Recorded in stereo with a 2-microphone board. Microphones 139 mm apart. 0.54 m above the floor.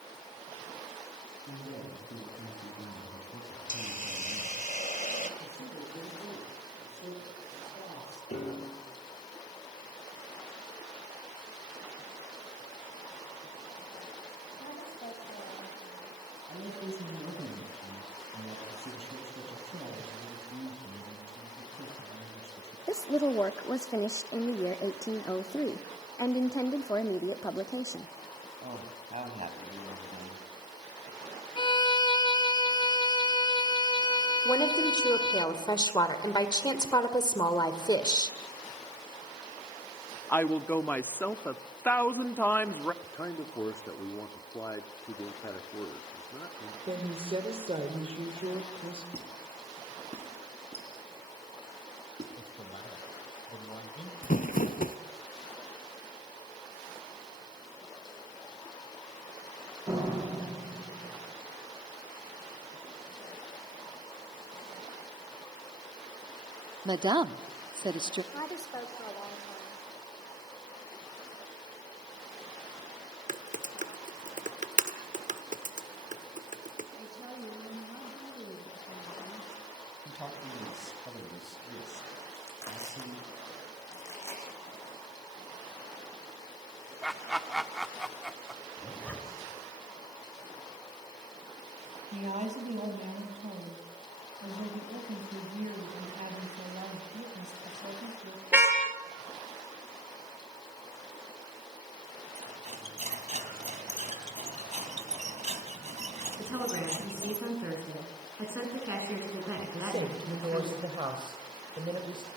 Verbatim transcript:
This little work was finished in the year eighteen oh three and intended for immediate publication. Oh, how happy you are. One of them drew a pail of fresh water and by chance brought up a small live fish. I will go myself a thousand times. Ra- kind of horse that we want to fly to the emphatic words, isn't it? Then he set aside his usual person. What's the matter? Madame, said a strip. I just spoke for a long time. The eyes of the old man were cold, as though the open through years and having so long witnessed a certain truth. The telegram, received on Thursday, had sent the cashier to the bank that day. The doors of the house. The minute we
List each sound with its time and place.
1.5 s a man speaking: 70° left (ahead or behind), 7.5 m; by 4.6 s 45° left (ahead or behind), 5 m
3.7 s a hiss: 70° left (ahead or behind), 2.5 m
5.4 s a man speaking: 50° left (ahead or behind), 8.5 m
8.3 s a piano: 60° left (ahead or behind), 6.5 m
14.6 s a woman speaking: 75° left (ahead or behind), 3 m
16.5 s a man speaking: 50° right (ahead or behind), 6 m
22.9 s a woman speaking: 25° left (ahead or behind), 0.7 m
28.6 s a man speaking: 55° right (ahead or behind), 3 m
31.6 s a violin: 35° left (ahead or behind), 0.5 m
34.5 s a woman speaking: 30° left (ahead or behind), 2.0 m
40.3 s a woman speaking: 15° left (ahead or behind), 0.7 m
43.0 s a man speaking: 25° left (ahead or behind), 0.9 m
46.9 s a woman speaking: 45° right (ahead or behind), 2 m
49.1 s a squeak: 50° right (ahead or behind), 3.5 m
52.4 s a man speaking: 45° left (ahead or behind), 2.5 m
54.2 s crumpling: 70° left (ahead or behind), 0.8 m
59.9 s a door slam: 25° right (ahead or behind), 8.5 m
66.8 s a woman speaking: 30° right (ahead or behind), 0.7 m
68.3 s a woman speaking: 25° left (ahead or behind), 1.7 m
73.3 s typing on a keyboard: 65° right (ahead or behind), 1.1 m
77.0 s a woman speaking: 25° right (ahead or behind), 9.5 m
80.0 s a man speaking: 5° right (ahead or behind), 3 m
82.3 s crushing: 20° left (ahead or behind), 8 m
87.0 s laughter: centre (ahead or behind), 1.0 m
88.8 s a zipper: 10° left (ahead or behind), 3.5 m
92.1 s a woman speaking: 55° right (ahead or behind), 3.5 m
98.5 s a car horn: 15° right (ahead or behind), 5.5 m
102.3 s cutlery clinking: 55° right (ahead or behind), 2.5 m
106.4 s a woman speaking: 15° right (ahead or behind), 6 m
109.7 s a man speaking: 35° right (ahead or behind), 2 m